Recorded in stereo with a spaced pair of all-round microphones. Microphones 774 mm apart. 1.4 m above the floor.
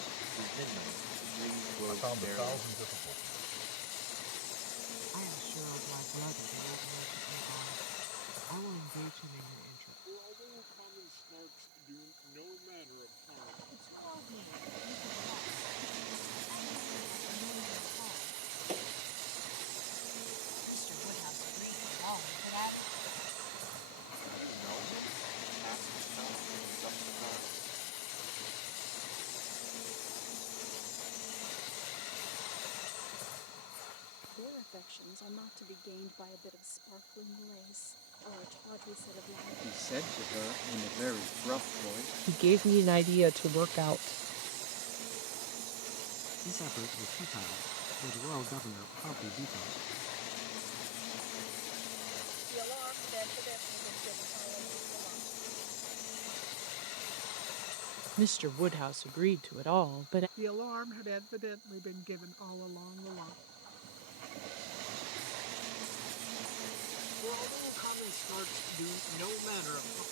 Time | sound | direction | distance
0.3 | a man speaking | 70° right (ahead or behind) | ?
1.9 | a man speaking | 50° left (ahead or behind) | ?
5.1 | a woman speaking | 60° right (ahead or behind) | ?
10.1 | a man speaking | 15° right (ahead or behind) | ?
13.7 | a woman speaking | 25° right (ahead or behind) | ?
18.7 | a thud | 10° right (ahead or behind) | ?
20.7 | a woman speaking | 80° right | ?
24.3 | a man speaking | 80° left | ?
34.3 | a woman speaking | 75° left (ahead or behind) | ?
39.6 | a man speaking | centre (ahead or behind) | ?
42.3 | a woman speaking | 60° right (ahead or behind) | ?
46.5 | a man speaking | 5° left (ahead or behind) | ?
52.5 | a woman speaking | 40° left (ahead or behind) | ?
58.2 | a woman speaking | 70° right (ahead or behind) | ?
60.4 | a woman speaking | 20° right (ahead or behind) | ?
67.2 | a man speaking | 75° right (ahead or behind) | ?